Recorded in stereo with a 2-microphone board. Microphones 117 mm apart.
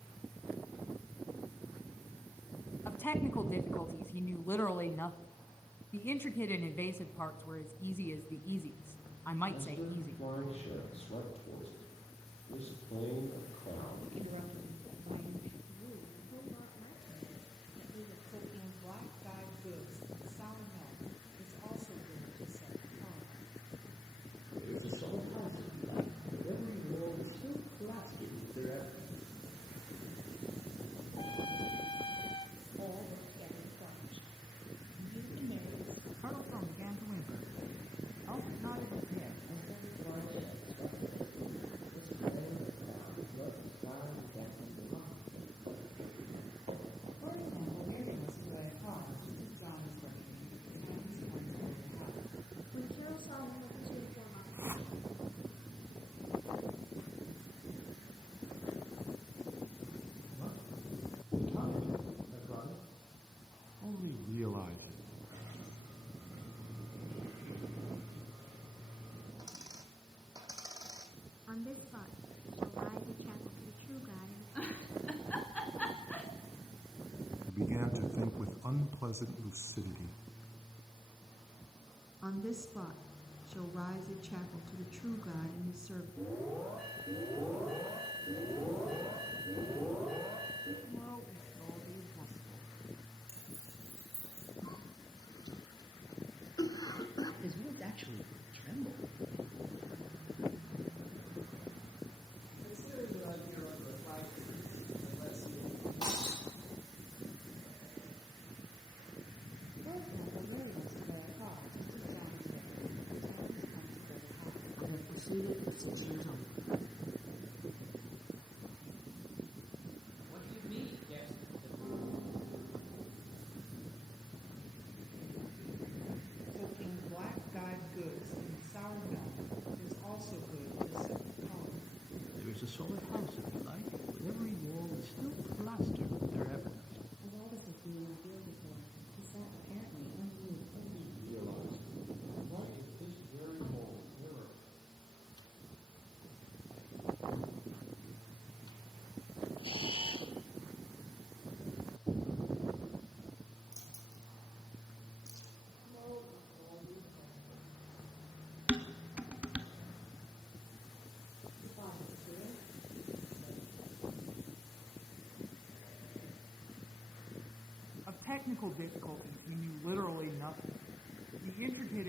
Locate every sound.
2.9 s a woman speaking: 20° left (ahead or behind), 1.0 m
9.5 s a man speaking: 65° left (ahead or behind), 7 m
14.1 s a woman speaking: 60° right (ahead or behind), 2.5 m
15.7 s a woman speaking: 40° left (ahead or behind), 2.5 m
18.3 s a woman speaking: 5° left (ahead or behind), 4 m
24.6 s a man speaking: 25° left (ahead or behind), 4 m
31.2 s a trumpet: 45° left (ahead or behind), 0.6 m
32.6 s a woman speaking: 50° right (ahead or behind), 4 m
36.2 s a man speaking: 20° right (ahead or behind), 1.2 m
39.5 s a man speaking: 40° left (ahead or behind), 4 m
45.3 s footsteps: 40° right (ahead or behind), 4 m; by 48.2 s 85° right, 3.5 m
47.2 s a woman speaking: 25° left (ahead or behind), 5 m
52.7 s a woman speaking: 45° left (ahead or behind), 3 m
54.5 s a whoosh: 20° right (ahead or behind), 1.7 m
60.3 s a man speaking: 10° left (ahead or behind), 5 m
63.8 s a man speaking: 15° right (ahead or behind), 1.3 m
65.2 s a squeak: 20° right (ahead or behind), 8 m
69.4 s a dropped coin: 35° right (ahead or behind), 1.8 m
71.5 s a woman speaking: 10° right (ahead or behind), 1.7 m
74.5 s a giggle: 10° left (ahead or behind), 2 m
77.5 s a man speaking: 25° right (ahead or behind), 1.1 m
82.2 s a woman speaking: 5° right (ahead or behind), 1.5 m
86.2 s an alarm: centre (ahead or behind), 6.5 m
90.9 s a woman speaking: 25° left (ahead or behind), 1.2 m
93.3 s keys jangling: 55° right (ahead or behind), 6.5 m
94.6 s a cough: 35° left (ahead or behind), 1.8 m
97.4 s a man speaking: 10° right (ahead or behind), 2.5 m
102.6 s a man speaking: 25° left (ahead or behind), 8 m
106.0 s breaking glass: 40° left (ahead or behind), 9.5 m
109.8 s a woman speaking: 35° right (ahead or behind), 3 m
114.8 s a woman speaking: 35° left (ahead or behind), 1.7 m
120.3 s a man speaking: 5° left (ahead or behind), 7 m
121.8 s a piano: 15° right (ahead or behind), 8 m
126.5 s a woman speaking: 5° left (ahead or behind), 3.5 m
132.4 s a man speaking: centre (ahead or behind), 1.1 m
137.2 s a woman speaking: 20° left (ahead or behind), 3 m
140.7 s a man speaking: 55° right (ahead or behind), 5 m
143.6 s a cupboard door: 40° left (ahead or behind), 1.8 m
149.6 s a camera shutter: 50° left (ahead or behind), 0.9 m
153.7 s keys jangling: 30° right (ahead or behind), 4 m
155.8 s a woman speaking: 60° right (ahead or behind), 6 m
158.7 s dishes clattering: 10° right (ahead or behind), 0.8 m
161.6 s a woman speaking: 60° left (ahead or behind), 6 m
168.1 s a woman speaking: 20° right (ahead or behind), 1.0 m